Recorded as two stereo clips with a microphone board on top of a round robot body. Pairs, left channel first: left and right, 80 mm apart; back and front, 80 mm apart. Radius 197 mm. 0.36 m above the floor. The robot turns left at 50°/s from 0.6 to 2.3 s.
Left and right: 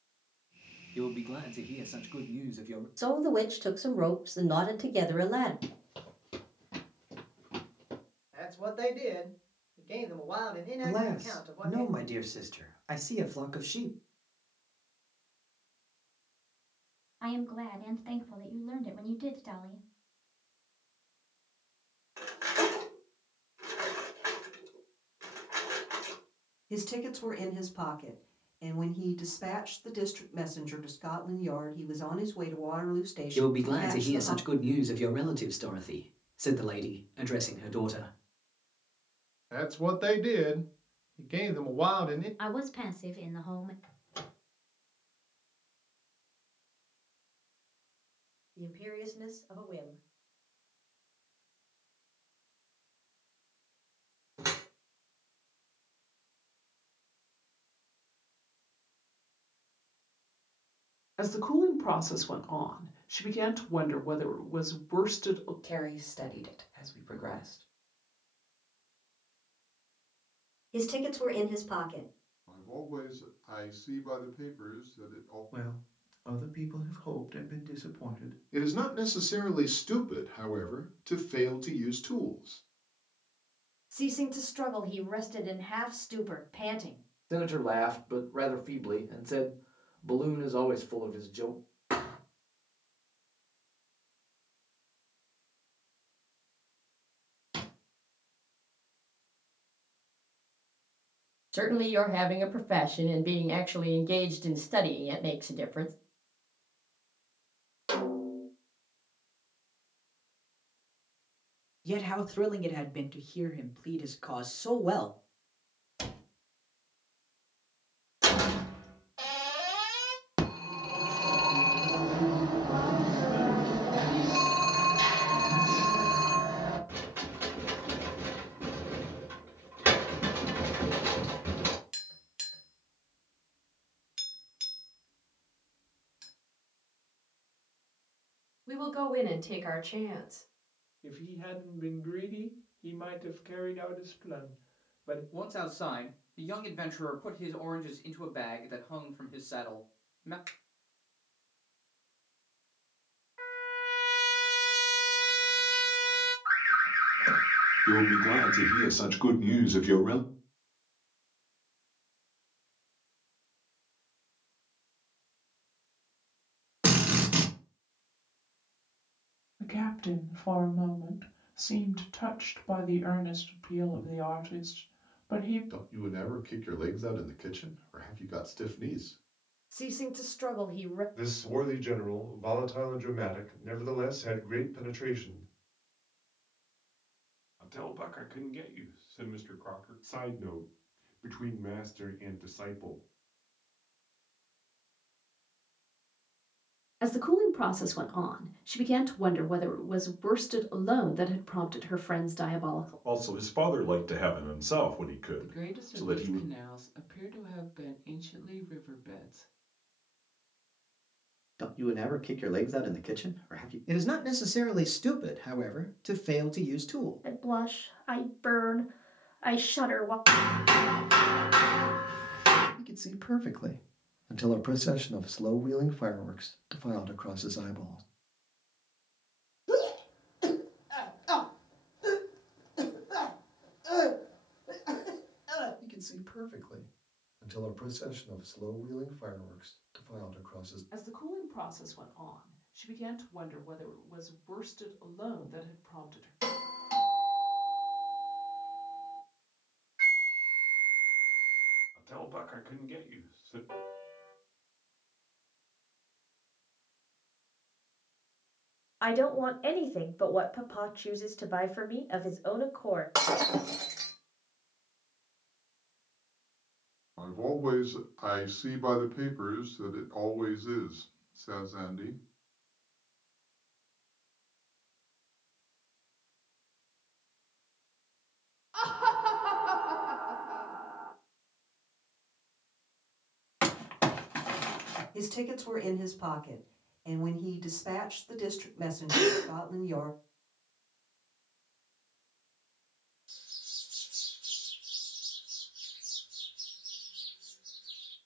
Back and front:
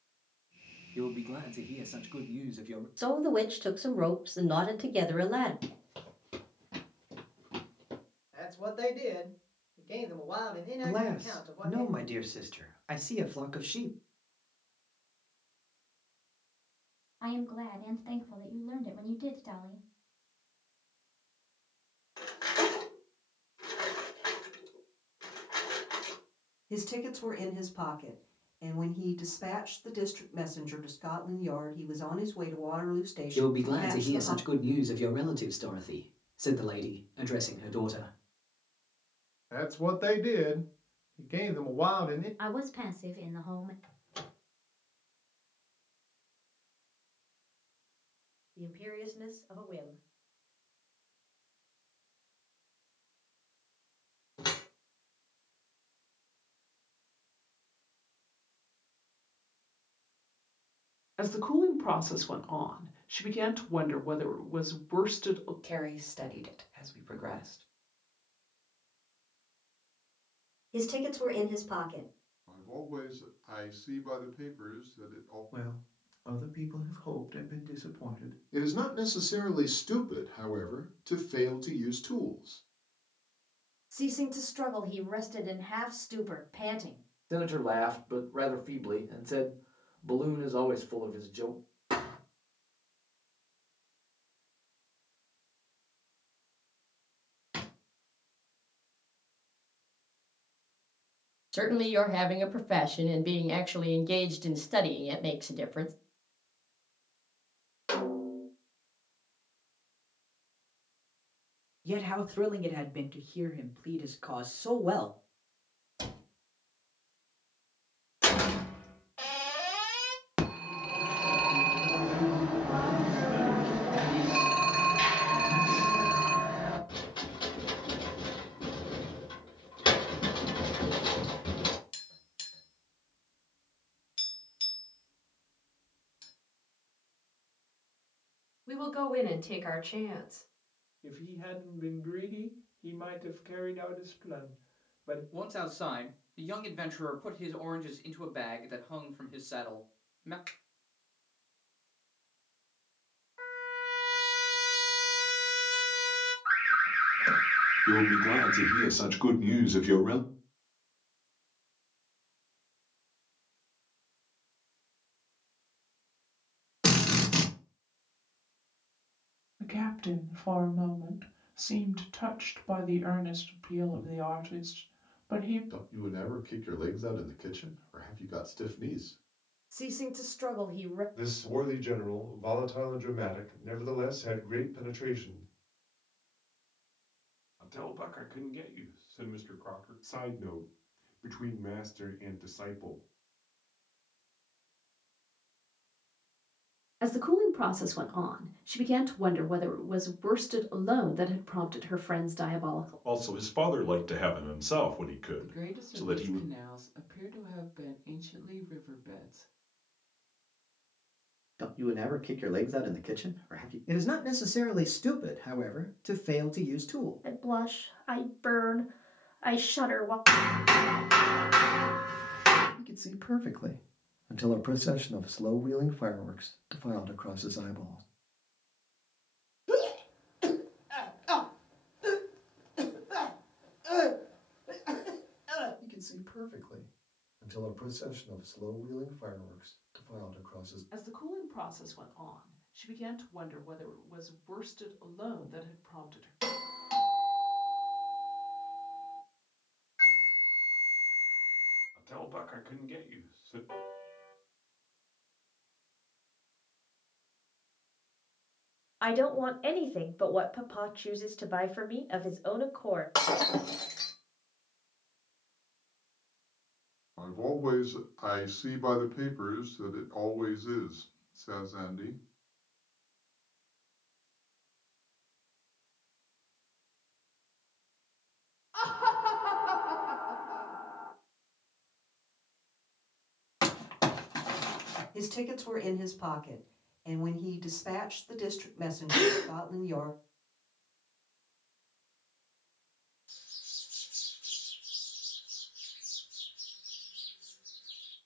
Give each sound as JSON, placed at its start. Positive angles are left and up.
{"t": 0.9, "sound": "a man speaking", "azimuth_deg": 5, "distance_m": 0.8}
{"t": 3.0, "sound": "a woman speaking", "azimuth_deg": -65, "distance_m": 1.0}
{"t": 5.6, "sound": "running footsteps", "azimuth_deg": 90, "distance_m": 0.9}
{"t": 8.3, "sound": "a man speaking", "azimuth_deg": -155, "distance_m": 1.6}
{"t": 10.8, "sound": "a man speaking", "azimuth_deg": -65, "distance_m": 0.9}
{"t": 17.2, "sound": "a woman speaking", "azimuth_deg": 180, "distance_m": 1.8}
{"t": 22.2, "sound": "cutlery clinking", "azimuth_deg": -140, "distance_m": 1.1}
{"t": 26.7, "sound": "a woman speaking", "azimuth_deg": 160, "distance_m": 1.3}
{"t": 33.4, "sound": "a man speaking", "azimuth_deg": 175, "distance_m": 1.1}
{"t": 39.5, "sound": "a man speaking", "azimuth_deg": -165, "distance_m": 0.9}
{"t": 42.4, "sound": "a woman speaking", "azimuth_deg": 20, "distance_m": 1.0}
{"t": 43.8, "sound": "a microwave", "azimuth_deg": 105, "distance_m": 1.3}
{"t": 48.6, "sound": "a woman speaking", "azimuth_deg": -60, "distance_m": 1.1}
{"t": 54.4, "sound": "dripping", "azimuth_deg": -145, "distance_m": 0.6}
{"t": 61.2, "sound": "a woman speaking", "azimuth_deg": 120, "distance_m": 1.0}
{"t": 65.6, "sound": "a woman speaking", "azimuth_deg": 90, "distance_m": 1.2}
{"t": 70.7, "sound": "a woman speaking", "azimuth_deg": -25, "distance_m": 1.4}
{"t": 72.5, "sound": "a man speaking", "azimuth_deg": 80, "distance_m": 1.6}
{"t": 75.5, "sound": "a man speaking", "azimuth_deg": 170, "distance_m": 1.3}
{"t": 78.5, "sound": "a man speaking", "azimuth_deg": 165, "distance_m": 1.3}
{"t": 83.9, "sound": "a woman speaking", "azimuth_deg": -25, "distance_m": 1.6}
{"t": 87.3, "sound": "a man speaking", "azimuth_deg": -50, "distance_m": 1.0}
{"t": 91.9, "sound": "a thud", "azimuth_deg": -20, "distance_m": 0.6}
{"t": 97.5, "sound": "a drawer", "azimuth_deg": -75, "distance_m": 0.6}
{"t": 101.5, "sound": "a woman speaking", "azimuth_deg": -85, "distance_m": 1.0}
{"t": 107.9, "sound": "a snare drum", "azimuth_deg": -105, "distance_m": 1.0}
{"t": 111.8, "sound": "a man speaking", "azimuth_deg": 20, "distance_m": 1.0}
{"t": 116.0, "sound": "a cupboard door", "azimuth_deg": -5, "distance_m": 1.0}
{"t": 118.2, "sound": "a door slam", "azimuth_deg": -115, "distance_m": 1.2}
{"t": 120.4, "sound": "a phone ringing", "azimuth_deg": -75, "distance_m": 0.8}
{"t": 126.9, "sound": "a rattle", "azimuth_deg": -155, "distance_m": 0.8}
{"t": 131.9, "sound": "tapping", "azimuth_deg": -175, "distance_m": 0.7}
{"t": 138.7, "sound": "a woman speaking", "azimuth_deg": -115, "distance_m": 1.6}
{"t": 141.0, "sound": "a woman speaking", "azimuth_deg": 145, "distance_m": 1.5}
{"t": 145.3, "sound": "a man speaking", "azimuth_deg": 95, "distance_m": 0.9}
{"t": 150.5, "sound": "a finger snap", "azimuth_deg": -110, "distance_m": 1.4}
{"t": 153.4, "sound": "a trumpet", "azimuth_deg": 175, "distance_m": 1.7}
{"t": 156.4, "sound": "an alarm", "azimuth_deg": -90, "distance_m": 1.2}
{"t": 157.9, "sound": "a man speaking", "azimuth_deg": 135, "distance_m": 1.1}
{"t": 166.8, "sound": "a drill", "azimuth_deg": -115, "distance_m": 1.2}
{"t": 169.6, "sound": "a woman speaking", "azimuth_deg": 60, "distance_m": 1.1}
{"t": 175.7, "sound": "a man speaking", "azimuth_deg": 175, "distance_m": 1.1}
{"t": 179.7, "sound": "a woman speaking", "azimuth_deg": 30, "distance_m": 1.1}
{"t": 181.2, "sound": "a man speaking", "azimuth_deg": 180, "distance_m": 1.3}
{"t": 187.6, "sound": "a man speaking", "azimuth_deg": 175, "distance_m": 1.7}
{"t": 190.0, "sound": "a man speaking", "azimuth_deg": -150, "distance_m": 1.6}
{"t": 197.0, "sound": "a woman speaking", "azimuth_deg": 25, "distance_m": 0.8}
{"t": 203.1, "sound": "a man speaking", "azimuth_deg": -85, "distance_m": 1.2}
{"t": 205.4, "sound": "a woman speaking", "azimuth_deg": -15, "distance_m": 1.6}
{"t": 211.6, "sound": "a man speaking", "azimuth_deg": 25, "distance_m": 0.8}
{"t": 213.9, "sound": "a man speaking", "azimuth_deg": 180, "distance_m": 0.8}
{"t": 217.2, "sound": "a woman speaking", "azimuth_deg": 140, "distance_m": 0.9}
{"t": 220.3, "sound": "hammering", "azimuth_deg": -95, "distance_m": 0.7}
{"t": 222.8, "sound": "a man speaking", "azimuth_deg": 155, "distance_m": 0.8}
{"t": 229.7, "sound": "a shout", "azimuth_deg": 105, "distance_m": 1.1}
{"t": 235.8, "sound": "a man speaking", "azimuth_deg": -175, "distance_m": 1.6}
{"t": 240.9, "sound": "a woman speaking", "azimuth_deg": 115, "distance_m": 1.5}
{"t": 246.4, "sound": "a doorbell", "azimuth_deg": -85, "distance_m": 1.5}
{"t": 250.0, "sound": "a flute", "azimuth_deg": -120, "distance_m": 1.0}
{"t": 251.9, "sound": "a man speaking", "azimuth_deg": -130, "distance_m": 1.6}
{"t": 253.7, "sound": "a piano", "azimuth_deg": -125, "distance_m": 1.7}
{"t": 259.0, "sound": "a woman speaking", "azimuth_deg": 125, "distance_m": 0.9}
{"t": 263.1, "sound": "breaking glass", "azimuth_deg": -140, "distance_m": 0.6}
{"t": 267.2, "sound": "a man speaking", "azimuth_deg": -145, "distance_m": 1.2}
{"t": 278.7, "sound": "laughter", "azimuth_deg": -150, "distance_m": 0.9}
{"t": 283.6, "sound": "crumpling", "azimuth_deg": 155, "distance_m": 1.0}
{"t": 285.1, "sound": "a woman speaking", "azimuth_deg": -115, "distance_m": 1.4}
{"t": 289.1, "sound": "a gasp", "azimuth_deg": -110, "distance_m": 1.7}
{"t": 293.3, "sound": "a bird", "azimuth_deg": -110, "distance_m": 0.7}